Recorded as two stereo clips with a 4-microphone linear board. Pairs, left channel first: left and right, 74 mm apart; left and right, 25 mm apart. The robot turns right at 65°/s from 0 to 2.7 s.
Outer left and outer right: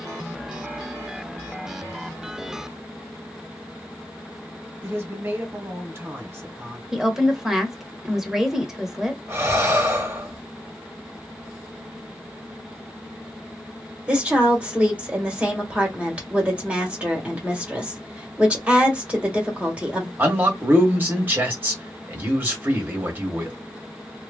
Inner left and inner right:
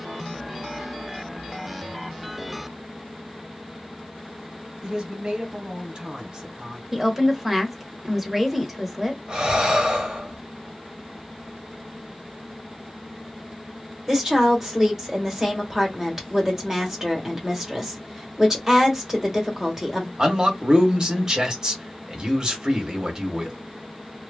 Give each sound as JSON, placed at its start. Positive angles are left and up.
{"t": 4.8, "sound": "a woman speaking", "side_deg": -30, "distance_m": 1.4}
{"t": 6.9, "sound": "a woman speaking", "side_deg": -5, "distance_m": 0.9}
{"t": 9.3, "sound": "breathing", "side_deg": -35, "distance_m": 1.1}
{"t": 14.1, "sound": "a woman speaking", "side_deg": -15, "distance_m": 1.5}
{"t": 20.2, "sound": "a man speaking", "side_deg": -25, "distance_m": 1.1}